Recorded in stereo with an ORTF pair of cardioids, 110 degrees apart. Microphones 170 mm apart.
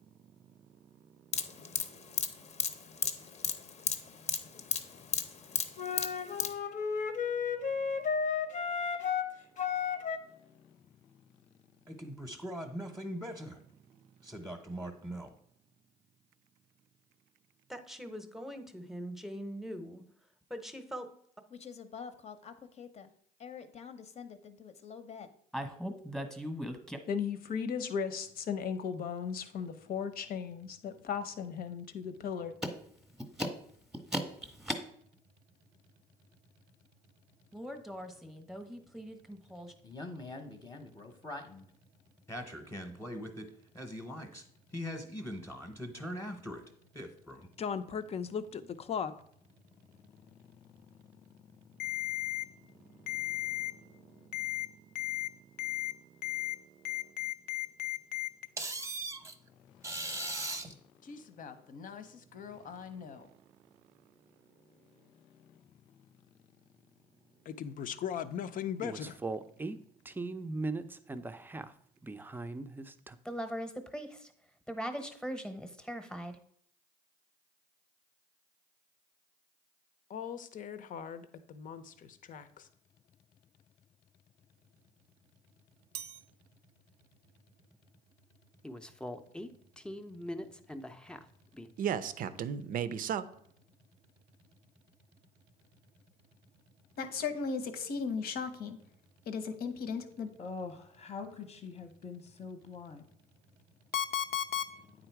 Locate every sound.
1.3 s dripping: 40° left, 0.7 m
5.8 s a flute: 50° left, 0.8 m
11.9 s a man speaking: 5° right, 0.9 m
17.7 s a woman speaking: straight ahead, 0.8 m
21.5 s a woman speaking: 40° left, 0.8 m
25.5 s a woman speaking: 5° left, 1.1 m
27.1 s a woman speaking: 60° left, 0.8 m
32.6 s ticking: 5° right, 1.0 m
37.5 s a woman speaking: straight ahead, 1.0 m
39.8 s a man speaking: 25° left, 0.9 m
42.3 s a man speaking: 10° left, 1.0 m
47.6 s a woman speaking: 40° left, 0.6 m
51.8 s a ringtone: 60° left, 0.5 m
58.6 s a squeak: 15° right, 0.8 m
61.0 s a woman speaking: 55° left, 0.9 m
67.5 s a man speaking: 55° left, 0.6 m
68.8 s a man speaking: 10° right, 0.5 m
73.2 s a woman speaking: 5° left, 1.0 m
80.1 s a woman speaking: 55° left, 0.7 m
86.0 s a chime: 65° right, 0.5 m
88.6 s a man speaking: 5° left, 0.6 m
91.8 s a man speaking: 55° right, 0.5 m
97.0 s a woman speaking: 70° left, 1.0 m
100.4 s a woman speaking: 40° left, 0.9 m
103.9 s an alarm clock: 65° left, 0.6 m